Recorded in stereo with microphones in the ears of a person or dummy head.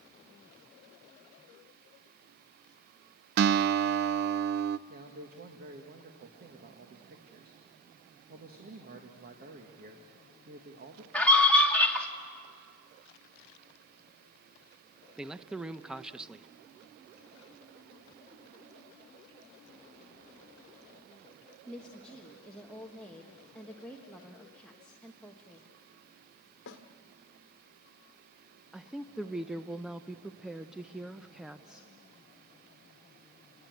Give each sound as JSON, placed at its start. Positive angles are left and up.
{"t": 3.4, "sound": "a guitar", "side_deg": -55, "distance_m": 0.5}
{"t": 4.9, "sound": "a man speaking", "side_deg": -40, "distance_m": 1.7}
{"t": 11.1, "sound": "a scream", "side_deg": 10, "distance_m": 1.8}
{"t": 15.2, "sound": "a man speaking", "side_deg": -10, "distance_m": 0.6}
{"t": 21.7, "sound": "a woman speaking", "side_deg": 10, "distance_m": 1.3}
{"t": 26.7, "sound": "a snare drum", "side_deg": 65, "distance_m": 1.8}
{"t": 28.7, "sound": "a woman speaking", "side_deg": 0, "distance_m": 0.5}